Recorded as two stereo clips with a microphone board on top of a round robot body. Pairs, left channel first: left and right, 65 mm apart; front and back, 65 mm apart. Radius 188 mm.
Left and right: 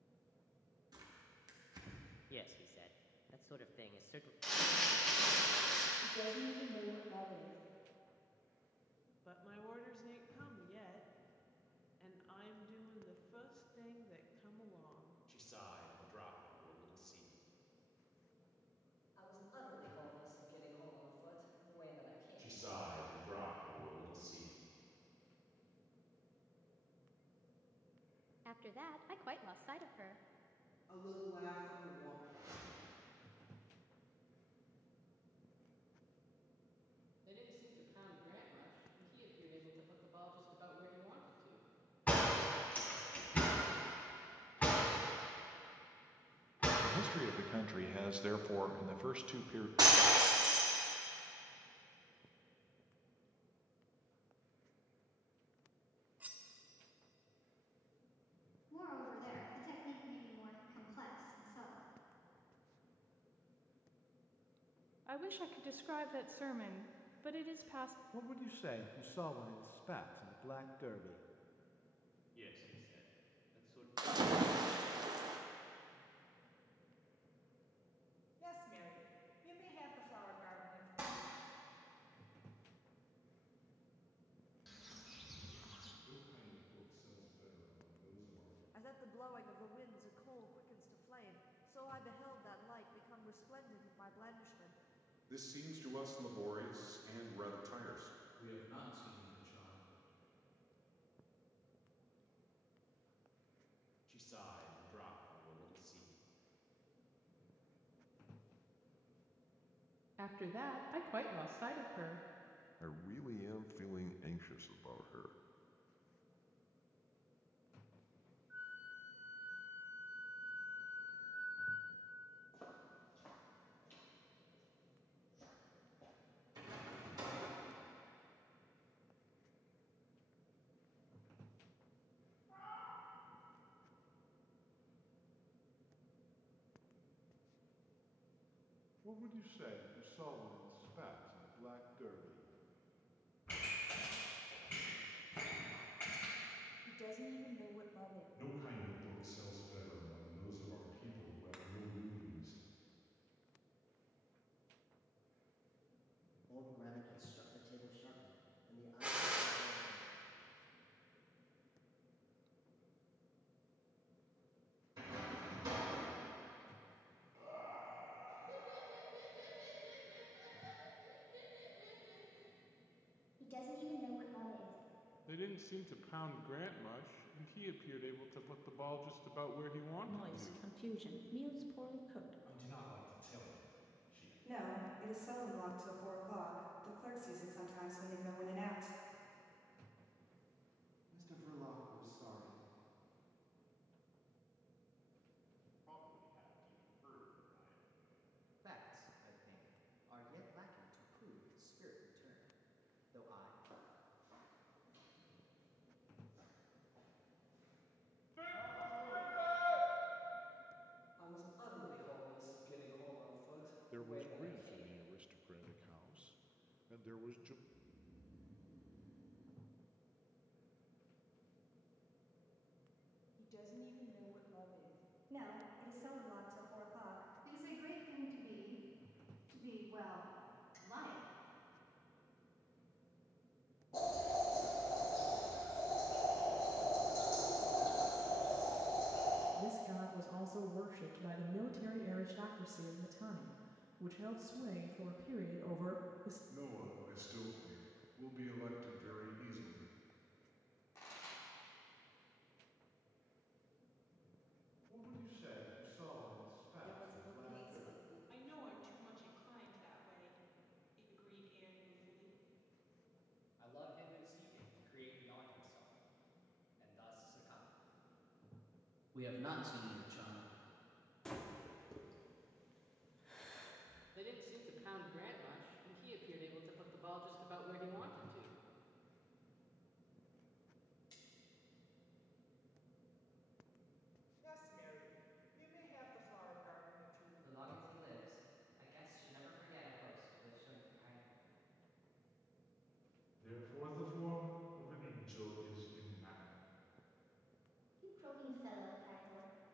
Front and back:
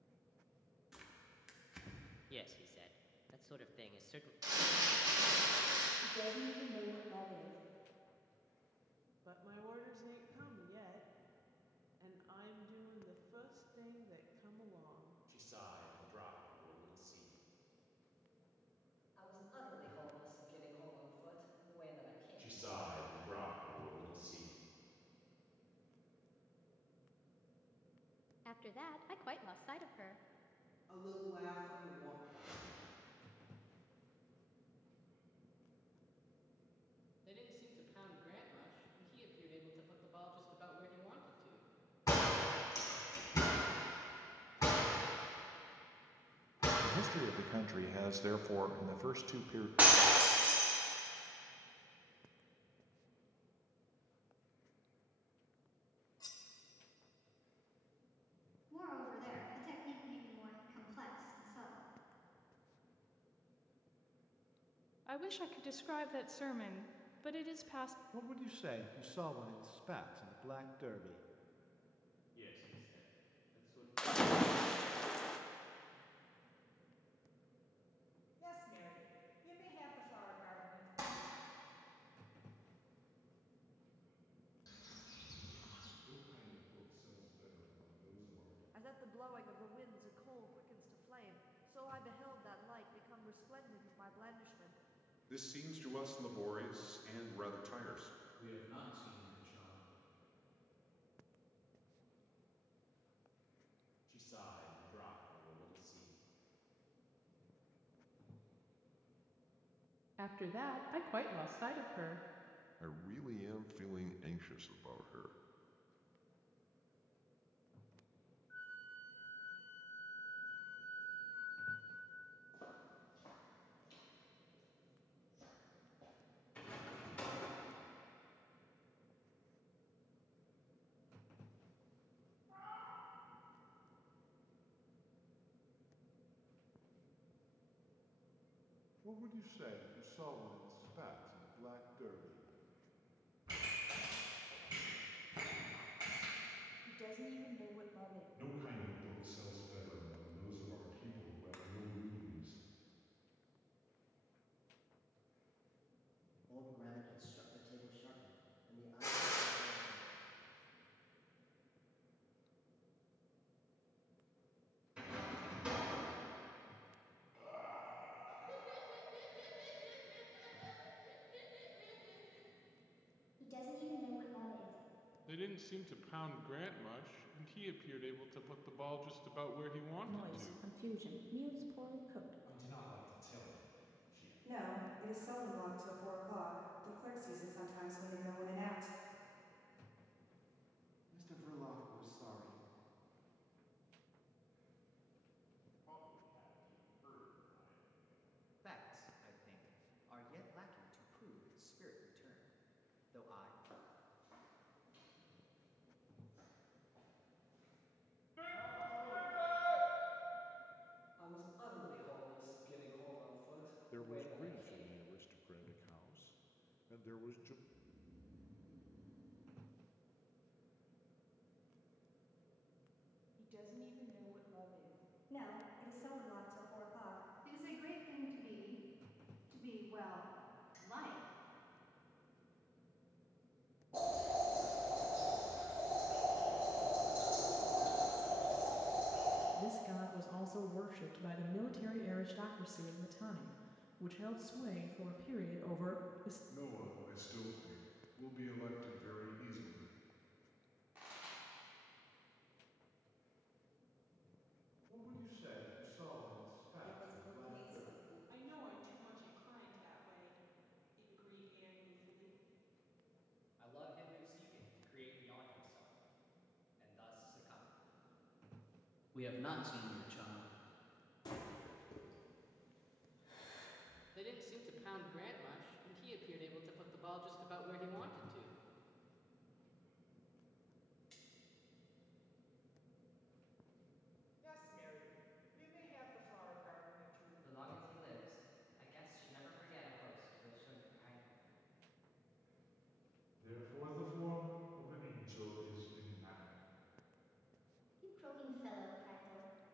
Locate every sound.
0.9 s tearing paper: 100° right, 1.1 m
2.3 s a man speaking: 75° left, 0.5 m
4.4 s crumpling: 170° left, 1.7 m
6.0 s a woman speaking: 85° left, 2 m
9.2 s a woman speaking: 170° left, 0.7 m
15.3 s a man speaking: 170° left, 1.4 m
19.2 s a man speaking: 70° left, 2.5 m
22.4 s a man speaking: 115° right, 3 m
28.4 s a woman speaking: 55° right, 0.5 m
30.9 s a woman speaking: 90° left, 1.4 m
32.2 s a whoosh: 105° right, 2.5 m
37.2 s a man speaking: 95° right, 1.8 m
42.1 s a door slam: 25° left, 2.5 m
46.8 s a man speaking: 160° right, 0.6 m
49.8 s breaking glass: 115° right, 1.0 m
56.2 s cutlery clinking: 20° right, 0.6 m
58.7 s a woman speaking: 90° left, 2.5 m
65.1 s a woman speaking: 80° right, 0.6 m
68.1 s a man speaking: 115° left, 0.6 m
72.3 s a man speaking: 15° left, 1.9 m
74.0 s a splash: 80° right, 0.5 m
78.4 s a woman speaking: 35° left, 1.8 m
81.0 s crumpling: 145° right, 1.3 m
84.7 s a bird: straight ahead, 1.1 m
86.0 s a man speaking: 130° left, 2.5 m
88.7 s a woman speaking: 125° left, 0.6 m
95.3 s a man speaking: 100° right, 1.1 m
98.4 s a man speaking: 110° left, 2.5 m
104.1 s a man speaking: 5° left, 1.3 m
110.2 s a woman speaking: 135° right, 0.6 m
112.8 s a man speaking: 105° left, 0.5 m
118.5 s a flute: 45° right, 0.9 m
122.5 s footsteps: 15° left, 1.8 m; by 126.1 s 155° left, 1.2 m
126.5 s a rattle: 70° right, 1.5 m
132.5 s a cat meowing: 150° left, 2.5 m
139.0 s a man speaking: 150° right, 1.0 m
143.5 s a pop: 155° left, 1.5 m
146.9 s a woman speaking: 65° left, 1.2 m
148.4 s a man speaking: 115° left, 2.5 m
151.5 s chopping: 20° right, 1.1 m
156.5 s a man speaking: 65° left, 1.2 m
159.0 s a gunshot: 20° right, 1.7 m
165.0 s a rattle: 110° right, 2.5 m
167.3 s laughter: 105° right, 3 m
173.4 s a woman speaking: 35° left, 2.0 m
175.3 s a man speaking: 80° left, 0.6 m
180.1 s a woman speaking: 175° left, 0.9 m
182.4 s a man speaking: 30° left, 3 m
184.4 s a woman speaking: 170° right, 2.5 m
191.1 s a man speaking: 110° right, 2.0 m
195.9 s a man speaking: 10° left, 1.9 m
198.6 s a man speaking: 95° right, 1.2 m
203.6 s footsteps: 110° right, 2.0 m; by 207.8 s 145° right, 5.5 m
208.4 s a shout: 50° left, 1.6 m
211.2 s a man speaking: 60° left, 3 m
213.9 s a man speaking: 25° right, 0.7 m
217.7 s snoring: 135° right, 0.9 m
223.4 s a woman speaking: 115° left, 1.3 m
225.3 s a woman speaking: 50° right, 1.7 m
227.4 s a woman speaking: 120° right, 2.5 m
230.7 s a finger snap: 45° left, 2.5 m
233.9 s boiling: 120° left, 2.5 m
239.6 s a woman speaking: 85° right, 0.9 m
246.5 s a man speaking: 45° right, 1.7 m
250.9 s a pop: 120° left, 2 m
254.9 s a man speaking: 150° right, 3 m
256.8 s a woman speaking: 30° left, 1.3 m
258.3 s a woman speaking: straight behind, 2 m
263.6 s a man speaking: 70° left, 1.8 m
269.1 s a man speaking: 75° right, 1.6 m
271.2 s breathing: 10° left, 0.7 m
274.1 s a man speaking: 100° right, 1.3 m
281.1 s a splash: 80° left, 1.0 m
284.4 s a woman speaking: 65° left, 1.9 m
287.4 s a man speaking: 70° right, 3 m
293.4 s a man speaking: 170° left, 3 m
298.0 s a woman speaking: 105° right, 3 m